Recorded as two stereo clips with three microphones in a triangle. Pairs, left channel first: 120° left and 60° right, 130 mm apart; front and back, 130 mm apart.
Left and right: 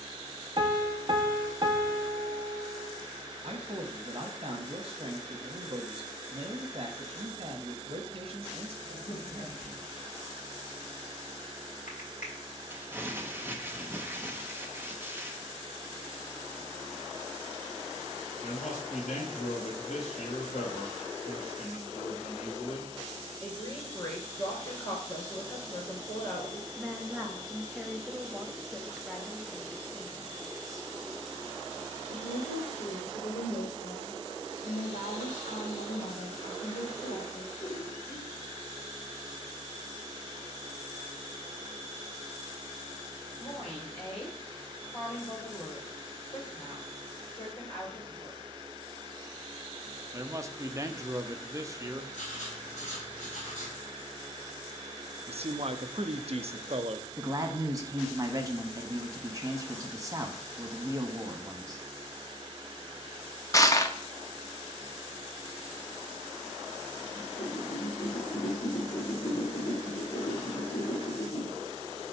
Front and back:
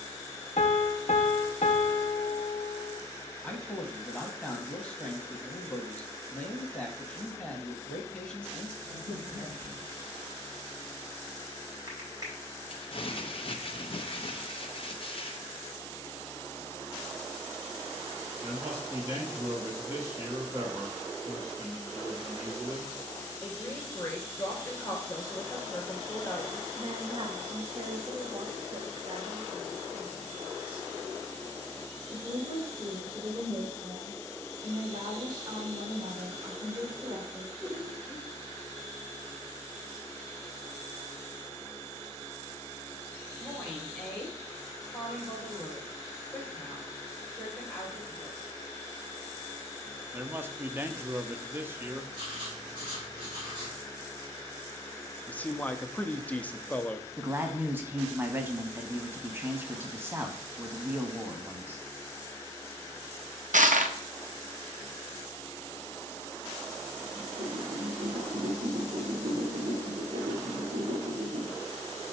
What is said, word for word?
I told you that I found your strength in your words, mainly the fact that you had with great patience and good compassion. There must be danger of it this year if ever, Christine told him easily. A dream-free, dropped a cocktail to a customer from Philadelphia. Mary laughed and carried little walked foot staggering through the street. The gleaming streets glittered wasteful. In their lavish all-in manner, the figures collected. Morning, eh? Calling on the road. Quick now. Circuit out of work. There must be danger of it this year. You seem like a pretty decent fellow. The glad news came to my regiment that we were to be transferred to the south, where the real war was.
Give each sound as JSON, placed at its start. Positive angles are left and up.
{"t": 0.6, "sound": "a piano", "azimuth_deg": -15, "distance_m": 0.7}
{"t": 3.4, "sound": "a man speaking", "azimuth_deg": -75, "distance_m": 1.1}
{"t": 8.8, "sound": "a crack", "azimuth_deg": 120, "distance_m": 3.5}
{"t": 12.7, "sound": "crumpling", "azimuth_deg": 5, "distance_m": 0.8}
{"t": 18.4, "sound": "a man speaking", "azimuth_deg": 115, "distance_m": 2.5}
{"t": 23.4, "sound": "a woman speaking", "azimuth_deg": 65, "distance_m": 3.5}
{"t": 26.8, "sound": "a woman speaking", "azimuth_deg": -150, "distance_m": 1.5}
{"t": 32.1, "sound": "a woman speaking", "azimuth_deg": 125, "distance_m": 2.5}
{"t": 37.6, "sound": "laughter", "azimuth_deg": 80, "distance_m": 2.0}
{"t": 43.4, "sound": "a woman speaking", "azimuth_deg": 85, "distance_m": 2.5}
{"t": 50.1, "sound": "a man speaking", "azimuth_deg": -115, "distance_m": 0.6}
{"t": 52.1, "sound": "writing", "azimuth_deg": 130, "distance_m": 2.5}
{"t": 55.3, "sound": "a man speaking", "azimuth_deg": -75, "distance_m": 0.5}
{"t": 57.2, "sound": "a man speaking", "azimuth_deg": -115, "distance_m": 1.1}
{"t": 63.5, "sound": "crushing", "azimuth_deg": -175, "distance_m": 0.6}
{"t": 67.2, "sound": "a whoosh", "azimuth_deg": 160, "distance_m": 1.8}